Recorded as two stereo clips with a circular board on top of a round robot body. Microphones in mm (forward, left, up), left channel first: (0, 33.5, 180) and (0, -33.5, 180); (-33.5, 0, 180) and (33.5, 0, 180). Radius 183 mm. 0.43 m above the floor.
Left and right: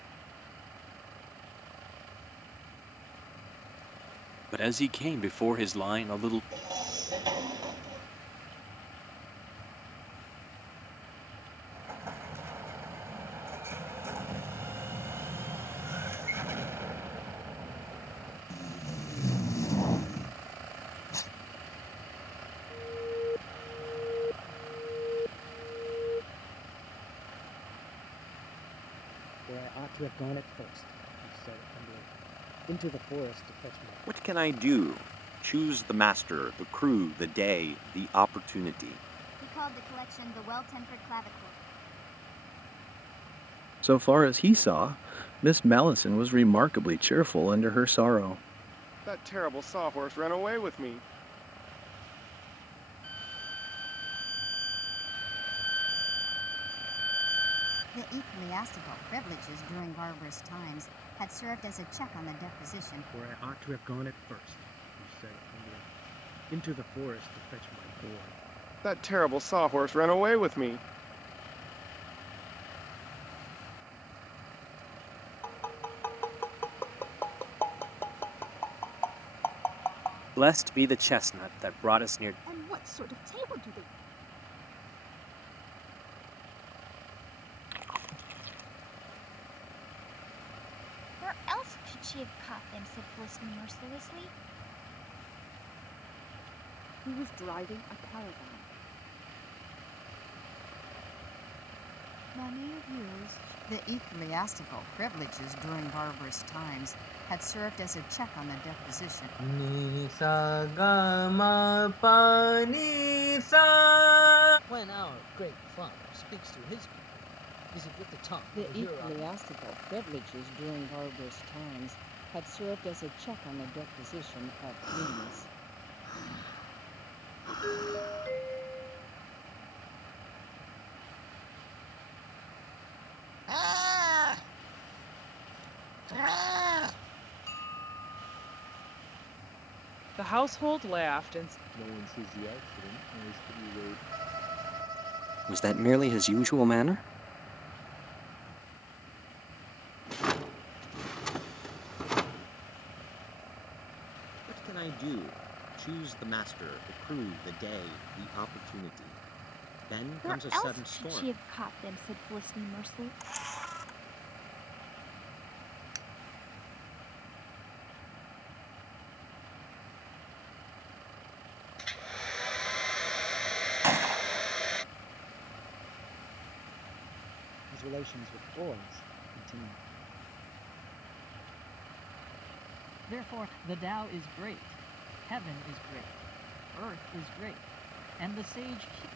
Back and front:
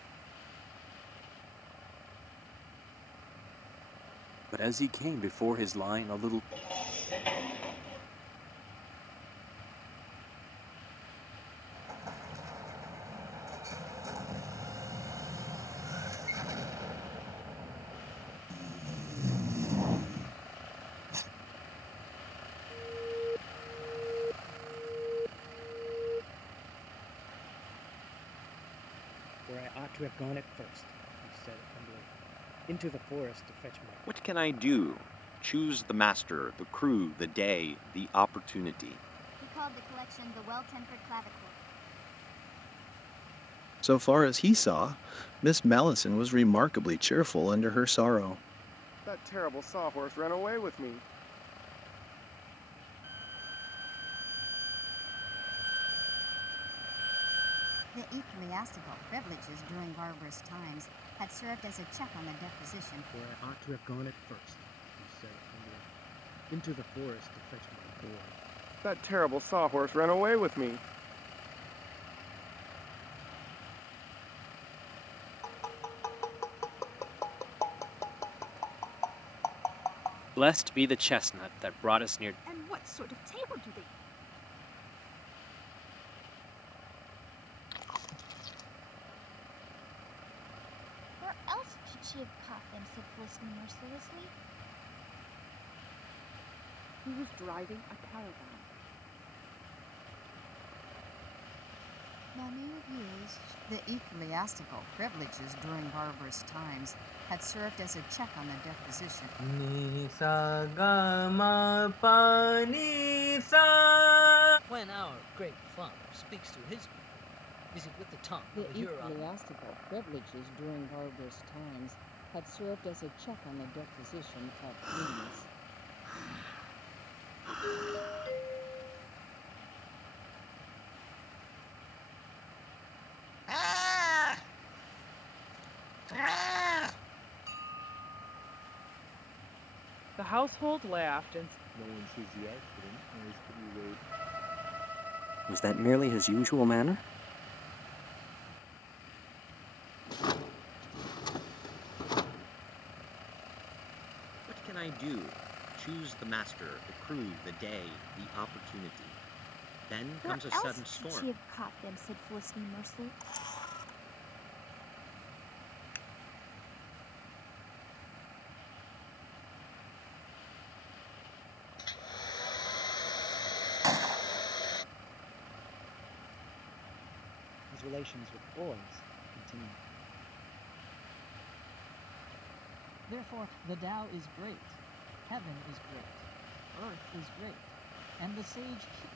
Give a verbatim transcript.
But as he came before his line a little where I ought to have gone at first, he said humbly, into the forest to fetch my... What can I do? Choose the master, the crew, the day, the opportunity. He called the collection the Well-Tempered Clavichord. So far as he saw, Miss Malison was remarkably cheerful under her sorrow. That terrible sawhorse ran away with me. The ecclesiastical privileges during barbarous times had served as a check on the deposition. Where I ought to have gone at first, he said humbly, into the forest to fetch my boy. That terrible sawhorse ran away with me. Blessed be the chestnut that brought us near. And what sort of table do they? Where else could she have caught them? Said Felicity mercilessly. He was driving a caravan. Many of yours. The ecclesiastical privileges during barbarous times had served as a check on the deposition. Ni sa ga ma pa ni sa. When our great father speaks to his people, is it with the tongue the of a Huron? The ecclesiastical privileges during barbarous times had served as a check on the deposition of kings. The household laughed and... No one sees the accident, as could you wait? Was that merely his usual manner? What can I do? Choose the master, the crew, the day, the opportunity. Then Where comes a else sudden storm. Could she have caught them? Said Felicity mercilessly. His relations with boys continued. Therefore, the Tao is great, heaven is great, earth is great, and the sage king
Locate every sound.
4.5 s a man speaking: 5° right
6.5 s dishes clattering: 110° right
11.7 s an explosion: 40° right
18.5 s tape being pulled: 50° left
22.7 s an alarm: 75° left
29.5 s a man speaking: 90° left
34.1 s a man speaking: 120° right
39.4 s a woman speaking: 45° left
43.8 s a man speaking: 95° right
49.1 s a man speaking: straight behind
53.0 s a violin: 30° left
57.9 s a woman speaking: 45° left
63.1 s a man speaking: 165° right
68.8 s a man speaking: 5° right
75.4 s tapping: 140° left
80.4 s a man speaking: 75° right
82.5 s a woman speaking: 80° right
87.7 s chewing: 150° right
91.2 s a woman speaking: 5° left
97.0 s a woman speaking: 55° left
102.3 s a woman speaking: 30° right
103.7 s a woman speaking: 45° left
109.4 s singing: 130° left
114.7 s a man speaking: 85° left
118.5 s a woman speaking: straight behind
124.8 s a gasp: 80° left
127.6 s a doorbell: 155° left
133.5 s a cat meowing: 95° right
137.5 s a bell: 40° left
140.2 s a woman speaking: 5° right
141.7 s a man speaking: 55° left
144.1 s a violin: 70° right
145.5 s a man speaking: 170° left
150.1 s a drawer: 175° left
154.5 s a man speaking: 100° left
160.2 s a woman speaking: 150° right
163.2 s a camera shutter: straight behind
165.9 s a finger snap: 120° right
171.8 s a hair dryer: 170° left
173.8 s a gunshot: 35° right
177.7 s a man speaking: 80° right
183.1 s a man speaking: 20° right